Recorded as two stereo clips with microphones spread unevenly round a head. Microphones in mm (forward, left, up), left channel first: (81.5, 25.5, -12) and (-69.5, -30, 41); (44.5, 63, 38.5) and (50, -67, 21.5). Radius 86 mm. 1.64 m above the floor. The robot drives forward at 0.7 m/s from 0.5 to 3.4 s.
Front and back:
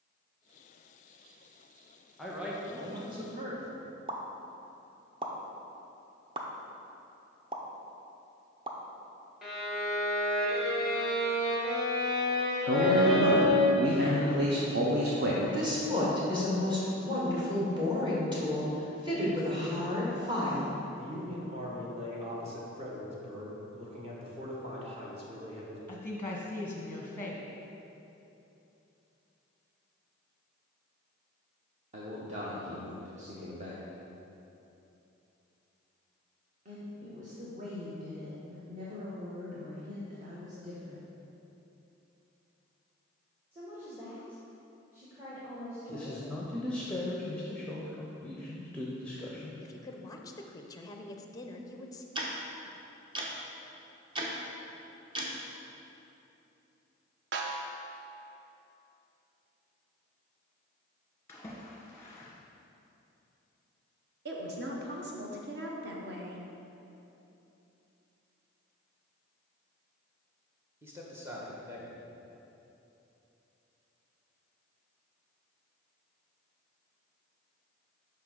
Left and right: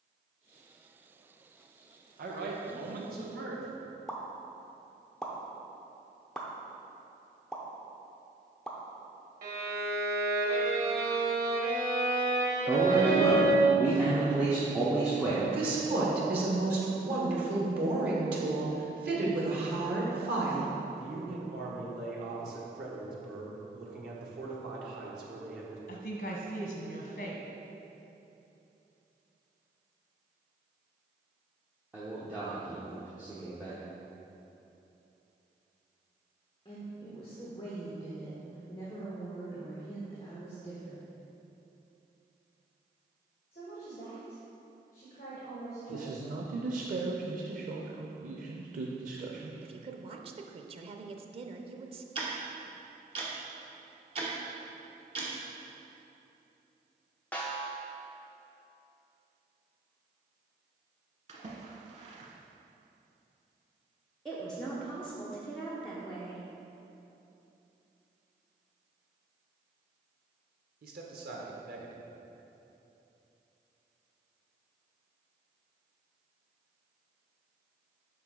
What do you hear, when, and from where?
2.2 s a man speaking: 75° right, 1.2 m; by 3.7 s 115° right, 1.3 m
4.1 s a pop: 175° left, 0.5 m
9.4 s a violin: 75° right, 1.6 m
12.7 s a man speaking: 175° right, 0.8 m
15.4 s a woman speaking: 100° right, 1.8 m
21.0 s a man speaking: 105° right, 1.5 m
25.9 s a woman speaking: 105° left, 1.0 m
31.9 s a man speaking: 175° right, 0.8 m
36.6 s a woman speaking: 160° left, 1.0 m
43.5 s a woman speaking: 130° left, 1.2 m
45.9 s a man speaking: 65° right, 0.7 m
49.6 s a woman speaking: 60° right, 0.5 m
52.1 s ticking: 145° right, 0.8 m
57.3 s a snare drum: 175° left, 0.6 m
61.3 s a splash: 55° right, 1.6 m
64.2 s a woman speaking: straight behind, 1.0 m
70.8 s a man speaking: 90° right, 1.1 m